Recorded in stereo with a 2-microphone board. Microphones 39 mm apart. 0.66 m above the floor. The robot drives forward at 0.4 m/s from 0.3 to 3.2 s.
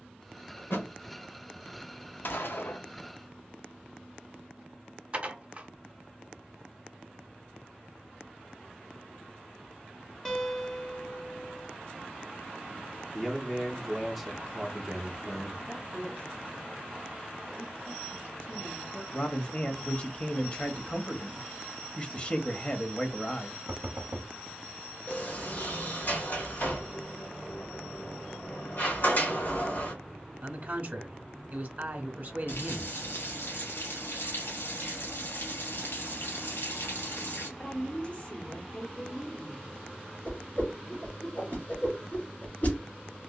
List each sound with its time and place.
0.6 s a thud: 70° left (ahead or behind), 1.0 m; by 0.9 s 80° left, 0.9 m
2.2 s a gunshot: 60° left (ahead or behind), 0.5 m; by 2.9 s 70° left (ahead or behind), 0.5 m
5.1 s dishes clattering: 35° right (ahead or behind), 0.6 m
10.2 s a guitar: 10° left (ahead or behind), 1.0 m
13.1 s a man speaking: centre (ahead or behind), 0.8 m
15.7 s a woman speaking: 50° left (ahead or behind), 1.6 m
19.1 s a man speaking: 25° left (ahead or behind), 0.5 m
23.7 s knocking: 55° right (ahead or behind), 0.6 m
25.1 s a sliding door: 55° left (ahead or behind), 1.8 m
30.4 s a man speaking: 50° right (ahead or behind), 0.7 m
32.5 s a running tap: 85° left, 1.9 m
37.6 s a woman speaking: 35° left (ahead or behind), 1.2 m
40.2 s a whoosh: 45° left (ahead or behind), 1.9 m